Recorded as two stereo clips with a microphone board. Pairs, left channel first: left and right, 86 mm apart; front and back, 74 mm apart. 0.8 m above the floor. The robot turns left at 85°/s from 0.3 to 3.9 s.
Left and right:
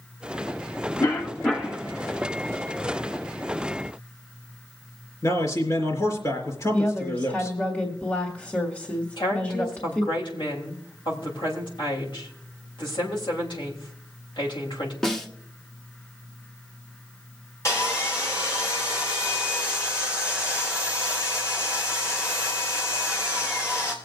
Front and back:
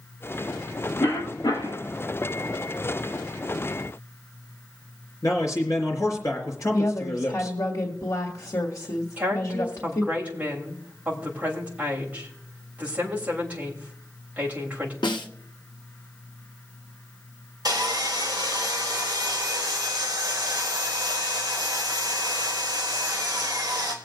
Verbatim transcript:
Now I see men on horseback with trumpets to their lips. The others had rugged black services. Characters of great men of the present age. December seventeenth, eighteen twenty.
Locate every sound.
1.0 s a cough: 40° left, 2.5 m; by 1.8 s 30° right, 2.5 m
5.2 s a man speaking: 45° left, 4 m
6.7 s a woman speaking: 25° left, 1.8 m
9.2 s a woman speaking: 110° left, 3 m
15.0 s a snare drum: 5° left, 1.1 m
17.6 s sawing: 145° left, 3 m